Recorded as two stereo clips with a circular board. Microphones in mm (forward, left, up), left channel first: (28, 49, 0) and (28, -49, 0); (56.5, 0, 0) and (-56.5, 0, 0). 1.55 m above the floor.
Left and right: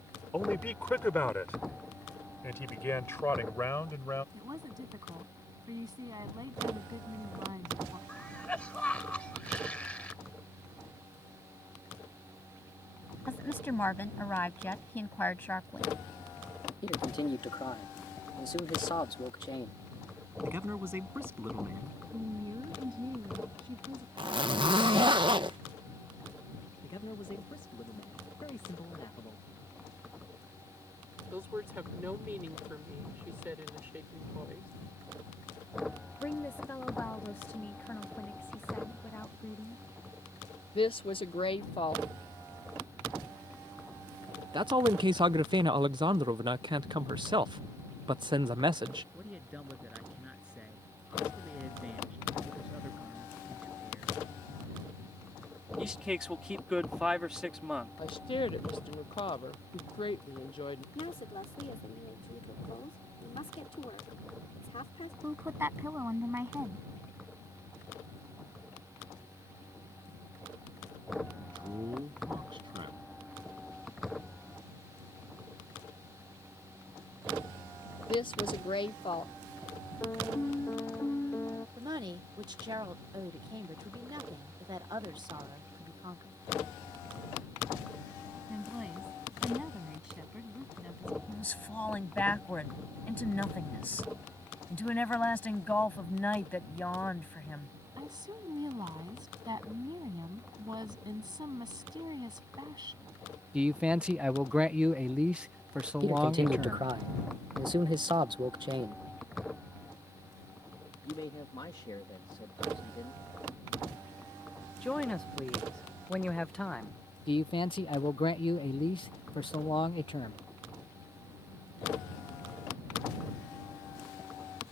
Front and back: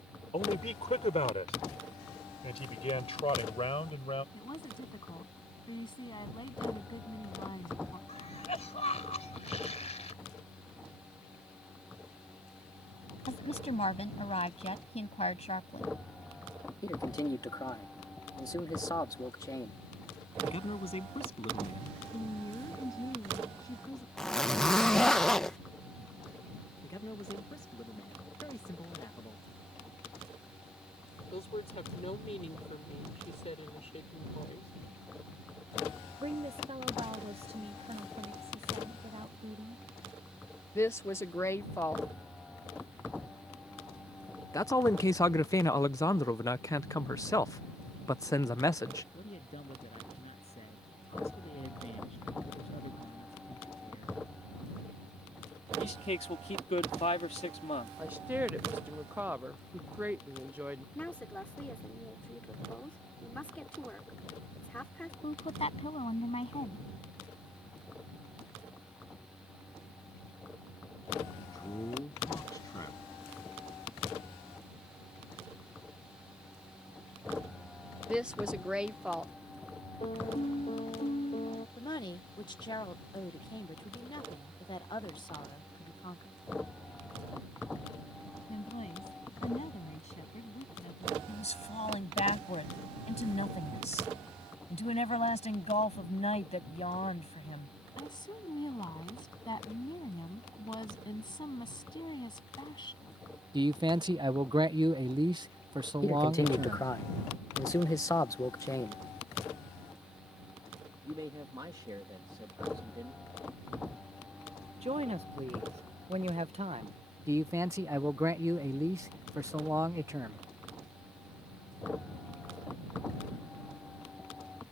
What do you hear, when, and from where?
0.3 s a man speaking: 15° left; by 4.2 s 30° left
4.3 s a woman speaking: 45° right
8.1 s a cough: 10° left
13.3 s a woman speaking: 20° left
16.8 s a man speaking: 55° left
20.4 s a man speaking: 25° right
22.1 s a woman speaking: 55° right
24.2 s a zipper: 85° right
26.8 s a man speaking: 55° left
31.3 s a woman speaking: 20° right
36.2 s a woman speaking: 155° left
40.8 s a woman speaking: 65° left
44.5 s a man speaking: 60° right
49.1 s a man speaking: 10° right
55.8 s a man speaking: 10° right
58.0 s a woman speaking: 105° left
61.0 s a woman speaking: 80° left
65.2 s a woman speaking: 25° right
71.4 s a man speaking: 55° right
78.1 s a woman speaking: 100° left
80.0 s a piano: 25° left
81.8 s a woman speaking: 50° right
88.5 s a woman speaking: 5° right
91.3 s a woman speaking: 15° left
98.0 s a woman speaking: 50° right
103.5 s a man speaking: 165° right
106.0 s a man speaking: 60° right
111.0 s a man speaking: 130° left
114.8 s a man speaking: 170° left
117.3 s a man speaking: 115° left